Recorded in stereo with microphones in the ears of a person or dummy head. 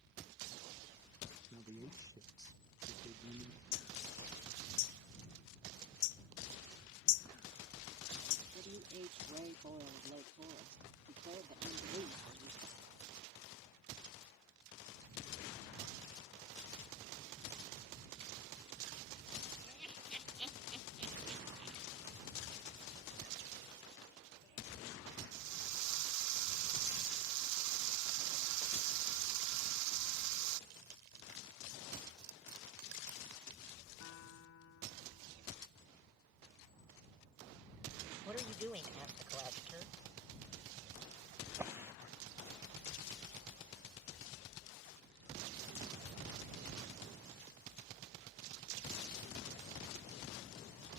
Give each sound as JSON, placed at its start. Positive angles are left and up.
{"t": 1.5, "sound": "a man speaking", "side_deg": -15}
{"t": 3.7, "sound": "hammering", "side_deg": 65}
{"t": 8.5, "sound": "a woman speaking", "side_deg": -35}
{"t": 19.7, "sound": "laughter", "side_deg": 5}
{"t": 25.3, "sound": "a drill", "side_deg": -85}
{"t": 30.7, "sound": "crushing", "side_deg": -75}
{"t": 34.0, "sound": "a guitar", "side_deg": 65}
{"t": 38.2, "sound": "a woman speaking", "side_deg": -5}
{"t": 41.5, "sound": "a drawer", "side_deg": -10}